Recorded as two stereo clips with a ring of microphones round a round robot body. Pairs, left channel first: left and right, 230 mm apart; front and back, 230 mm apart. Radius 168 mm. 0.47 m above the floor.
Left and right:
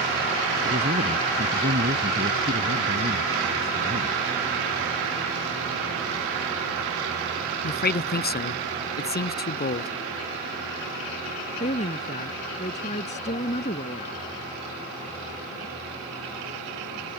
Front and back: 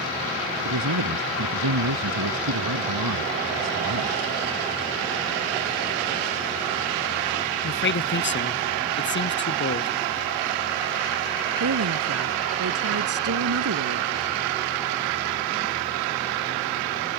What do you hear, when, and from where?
0.7 s a man speaking: 155° right
7.6 s a man speaking: 40° left
11.6 s a woman speaking: 160° left